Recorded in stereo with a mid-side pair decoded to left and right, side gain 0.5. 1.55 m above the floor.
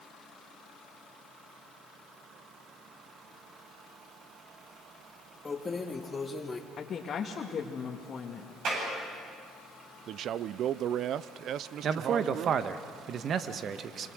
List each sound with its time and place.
5.5 s keys jangling: 25° left, 2.0 m; by 6.7 s 20° left, 3 m
6.8 s a woman speaking: 45° left, 2 m
8.7 s a clap: 60° right, 9.5 m
10.1 s a man speaking: 60° right, 0.7 m
11.8 s a man speaking: 55° right, 1.3 m